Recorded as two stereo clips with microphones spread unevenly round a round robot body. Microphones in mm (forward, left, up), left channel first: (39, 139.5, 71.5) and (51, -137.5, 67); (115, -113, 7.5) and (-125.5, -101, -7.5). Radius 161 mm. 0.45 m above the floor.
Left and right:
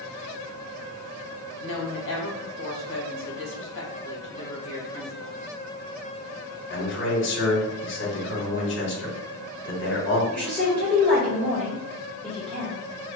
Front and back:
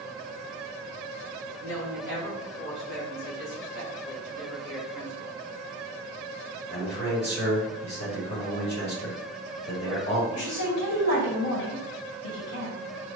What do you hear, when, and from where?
1.6 s a woman speaking: 50° left, 2 m
6.7 s a man speaking: 50° left, 2.5 m
10.3 s a woman speaking: 5° left, 2 m